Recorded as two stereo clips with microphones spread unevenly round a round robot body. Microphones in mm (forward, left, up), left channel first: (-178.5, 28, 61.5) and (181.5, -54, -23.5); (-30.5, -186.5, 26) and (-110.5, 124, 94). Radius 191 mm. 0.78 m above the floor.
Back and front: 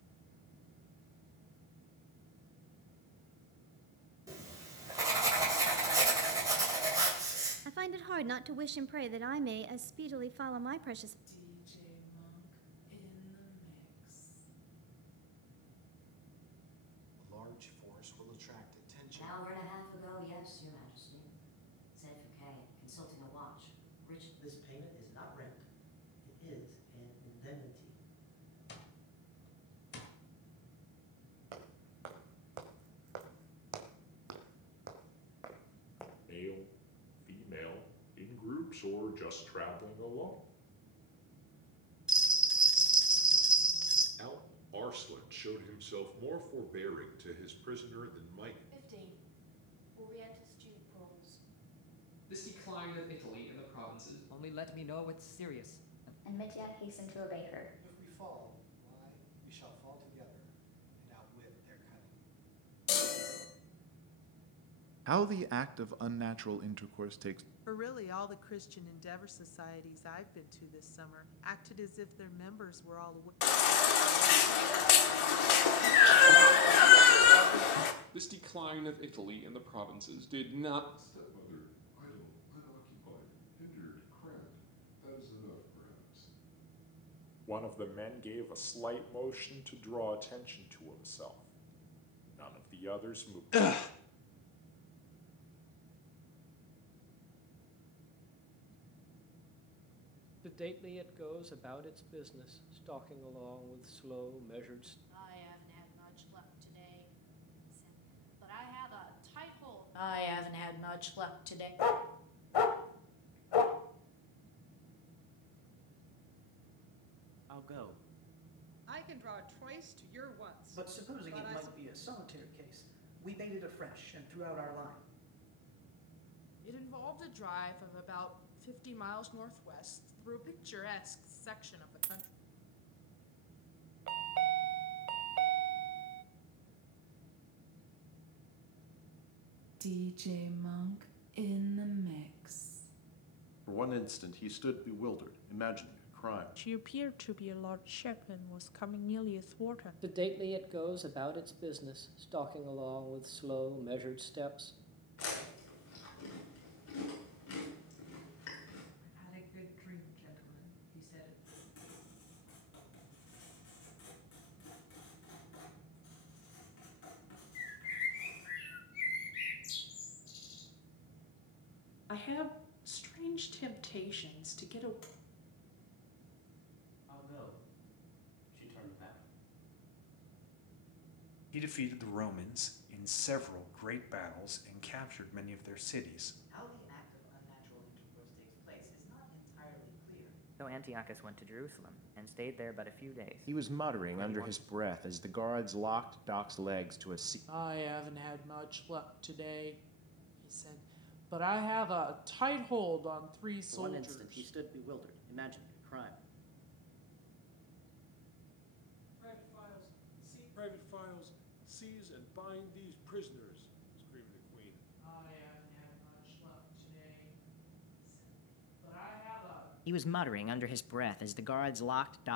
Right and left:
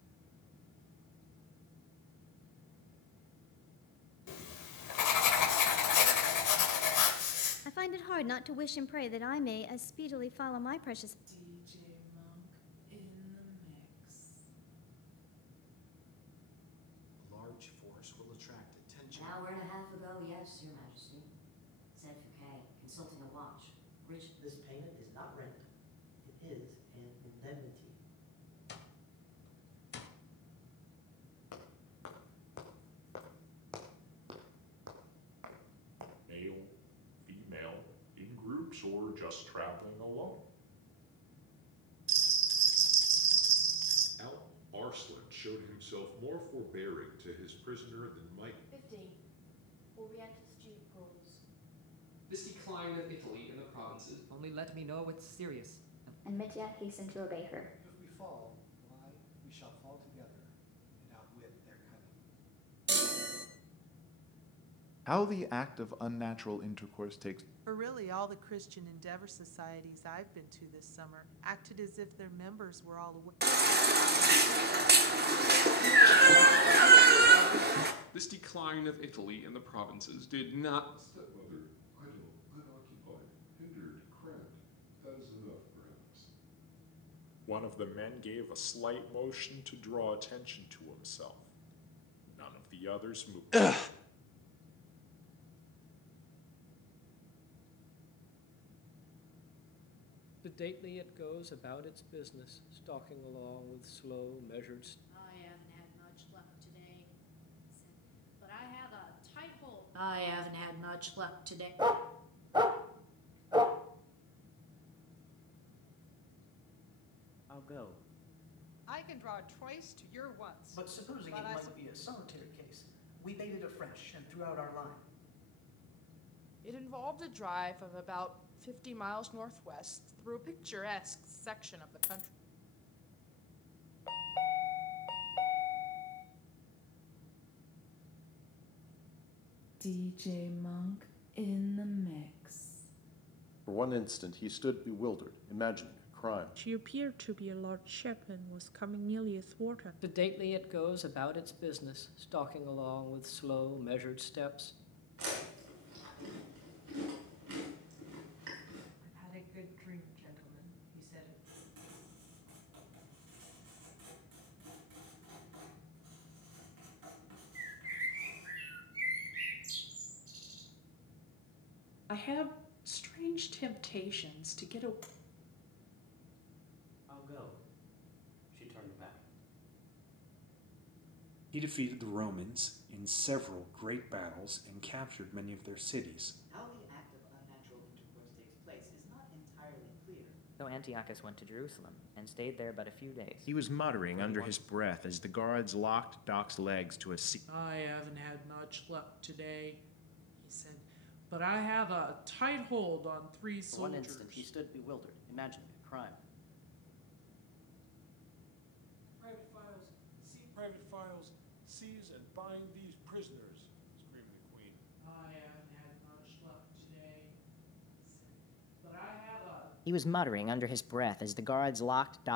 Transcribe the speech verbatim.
I find it hard not to wish and pray that I may as speedily follow my precious... D J Monk in the mix. A large force will attract attention. An hour and a half ago, yes, Your Majesty. Said Fouquet, consulting a watch. Rich, this payment is not rent. It is an indemnity. Male, female, in groups, or just traveling alone. Alton Arslan showed himself more forbearing to his prisoner than might. Fifteen. Will react to student goals. This decline of Italy and the provinces. Only let me know it's serious. And Mitiat hastened to obey her. If we fall, why, we shall fall together and outwit their cunning. How the act of unnatural intercourse takes... For really, all the Christian Endeavor societies I've been to this summer acted as if their members were all aware. This decline of Italy and the provinces did not... Stepmother, idle, unoccupied, hindered, cramped. That is enough, perhaps. One of the men gave a slight motion to draw attention to himself. None of the others moved. Ugh. Sedately it goes about its business, stalking along with slow, measured... I haven't had much luck today, he said, but I have a tight hold. I haven't had much luck today. I'll go. I can draw twice to your once. But supposing but it I might be a solitary case, we made it afresh and threw out our line. It involved a drive of about fifty miles northwest through a picturesque section of the country. D J Monk in the mix. For one instant, he stood bewildered, imagining a crime. She appeared to be a large ship and was coming nearly athwart her. Sedately it goes about its business, stalking along with slow, measured steps. I have strange temptations to get a... I'll go. She turned back. He defeated the Romans in several great battles and captured many of their cities. How the act of unnatural intercourse takes place is not entirely clear. So Antiochus went to Jerusalem and stayed there but a few days. He was muttering For under his breath as the guards locked Doc's legs to a seat. I haven't had much luck today, he said. But I have a tight hold on three soldiers. For one instant, he stood bewildered, imagining a crime. Private Files, see Private Files, seize and bind these prisoners, screamed the Queen. I haven't had much luck today, but I have a... He was muttering under his breath as the guards locked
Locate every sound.
4.3 s writing: 90° right, 3 m
7.7 s a woman speaking: 45° right, 0.6 m
11.3 s a woman speaking: 145° left, 10 m
17.2 s a man speaking: 30° right, 2.5 m
19.1 s a woman speaking: 130° left, 8 m
24.4 s a man speaking: 110° left, 7 m
28.7 s an alarm clock: 130° right, 2 m
31.5 s footsteps: 25° right, 3 m; by 36.2 s 85° left, 2.5 m
36.3 s a man speaking: 100° left, 3 m
42.1 s a bell: 80° left, 1.0 m
44.2 s a man speaking: 45° left, 2.5 m
48.7 s a woman speaking: 10° left, 4.5 m
52.3 s a man speaking: 120° left, 6.5 m
54.3 s a man speaking: 130° left, 0.8 m
56.2 s a woman speaking: 170° right, 2 m
57.8 s a man speaking: 15° left, 5 m
62.9 s a chime: 160° left, 1.8 m
65.1 s a man speaking: 5° left, 0.6 m
67.7 s a woman speaking: 115° left, 0.6 m
73.4 s a baby crying: 165° left, 1.5 m
78.1 s a man speaking: 75° right, 1.7 m
80.9 s a man speaking: 145° left, 7.5 m
87.5 s a man speaking: 100° right, 1.7 m
93.5 s a gasp: 155° right, 1.2 m
100.4 s a man speaking: 85° right, 1.0 m
105.1 s a woman speaking: 20° right, 2.5 m
110.0 s a woman speaking: 145° left, 1.7 m
111.8 s a dog barking: straight behind, 1.5 m
117.5 s a man speaking: 5° left, 0.9 m
118.9 s a woman speaking: 65° right, 1.2 m
120.7 s a man speaking: 75° right, 5 m
126.6 s a woman speaking: 150° right, 0.9 m
132.0 s a dropped coin: 60° right, 0.6 m
134.1 s a chime: 5° right, 0.7 m
139.8 s a woman speaking: straight ahead, 1.0 m
143.7 s a man speaking: 145° right, 1.2 m
146.6 s a woman speaking: 155° left, 0.5 m
150.0 s a man speaking: 85° right, 1.2 m
155.2 s chewing: 120° left, 8 m
159.0 s a woman speaking: 110° left, 7 m
161.4 s writing: 125° left, 8.5 m
167.6 s a bird: 150° left, 2.5 m
172.1 s a woman speaking: 130° right, 1.8 m
175.0 s tapping: 160° right, 5 m
177.1 s a man speaking: 175° right, 7 m
181.5 s a man speaking: straight behind, 1.4 m
186.5 s a man speaking: 175° left, 9.5 m
190.6 s a man speaking: 60° right, 0.9 m
193.5 s a man speaking: 75° right, 0.8 m
197.5 s a woman speaking: 50° left, 0.9 m
203.7 s a man speaking: 65° right, 1.4 m
209.2 s a man speaking: 140° left, 9.5 m
210.6 s a man speaking: 105° left, 1.3 m
215.0 s a woman speaking: 165° left, 8.5 m
219.9 s a man speaking: 140° right, 0.5 m